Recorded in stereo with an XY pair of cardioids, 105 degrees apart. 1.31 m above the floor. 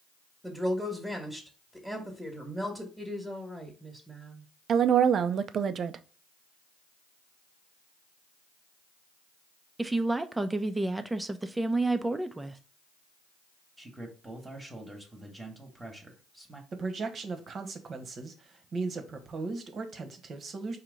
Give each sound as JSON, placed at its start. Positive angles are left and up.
{"t": 0.4, "sound": "a woman speaking", "azimuth_deg": -10, "distance_m": 1.4}
{"t": 3.0, "sound": "a woman speaking", "azimuth_deg": 0, "distance_m": 1.4}
{"t": 4.7, "sound": "a woman speaking", "azimuth_deg": -50, "distance_m": 0.5}
{"t": 9.8, "sound": "a woman speaking", "azimuth_deg": -15, "distance_m": 0.6}
{"t": 13.8, "sound": "a man speaking", "azimuth_deg": -15, "distance_m": 1.3}
{"t": 16.7, "sound": "a man speaking", "azimuth_deg": -50, "distance_m": 1.1}